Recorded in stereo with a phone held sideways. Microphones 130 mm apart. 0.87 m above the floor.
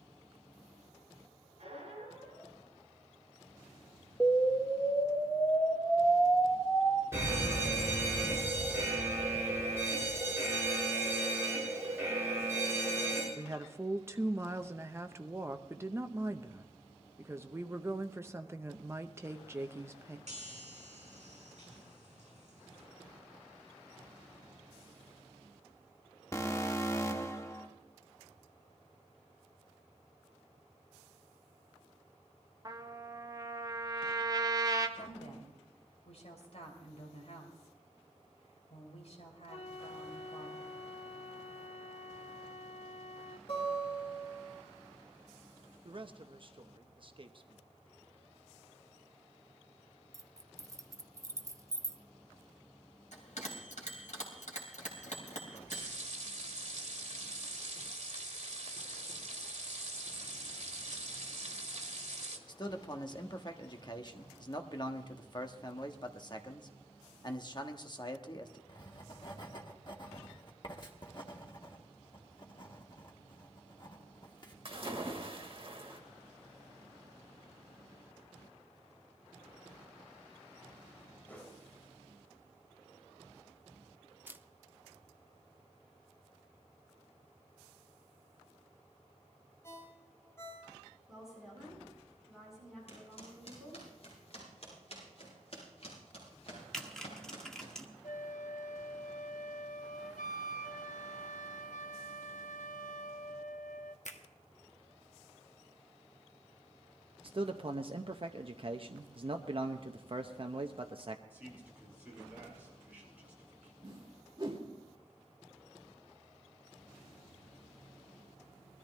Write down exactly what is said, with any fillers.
We had a full two miles and a half to walk, but did not mind that, because we were going for something that might take Jakey's pain. We shall stop under the house, or we shall have to go on the farm. The rest of her story escapes me. Stood upon his imperfect education as not belonging to the first families but the seconds, and his shunning society as the Well, Settlement, rising after the long people. Stood upon his imperfect education as not belonging to the first families but the second. Seems to consider that sufficient justification.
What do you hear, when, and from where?
1.6 s a squeak: 60° right (ahead or behind), 8.5 m
4.2 s an explosion: 15° left (ahead or behind), 1.3 m
7.1 s a fire alarm: 20° right (ahead or behind), 4.5 m
13.4 s a woman speaking: 20° right (ahead or behind), 0.7 m
20.3 s a chime: 65° right (ahead or behind), 5 m
26.3 s an alarm: 25° left (ahead or behind), 1.0 m
32.6 s a trumpet: 30° right (ahead or behind), 0.9 m
35.0 s a woman speaking: 60° left (ahead or behind), 3 m
39.5 s a flute: 55° left (ahead or behind), 0.8 m
43.5 s a guitar: 45° left (ahead or behind), 6.5 m
45.9 s a man speaking: 45° right (ahead or behind), 0.9 m
50.1 s keys jangling: 25° right (ahead or behind), 0.6 m
53.1 s a bell: 80° left, 3 m
55.7 s frying: 75° right (ahead or behind), 1.3 m
62.5 s a man speaking: 35° left (ahead or behind), 1.1 m
68.7 s writing: 35° left (ahead or behind), 1.4 m
74.7 s a splash: 50° right (ahead or behind), 1.6 m
81.3 s a whoosh: 15° left (ahead or behind), 2.0 m
84.3 s a camera shutter: 15° right (ahead or behind), 0.5 m
89.6 s a ringtone: 25° left (ahead or behind), 2 m
91.1 s a woman speaking: 5° right (ahead or behind), 9 m
92.9 s footsteps: 55° left (ahead or behind), 9.5 m; by 97.7 s 50° left (ahead or behind), 5 m
96.7 s typing on a keyboard: 5° left (ahead or behind), 1.2 m
98.0 s a flute: 85° left, 0.6 m
104.0 s a finger snap: 70° left (ahead or behind), 1.0 m
107.2 s a man speaking: 50° right (ahead or behind), 0.6 m
111.3 s a man speaking: 15° right (ahead or behind), 6.5 m
113.8 s a whoosh: 40° right (ahead or behind), 2 m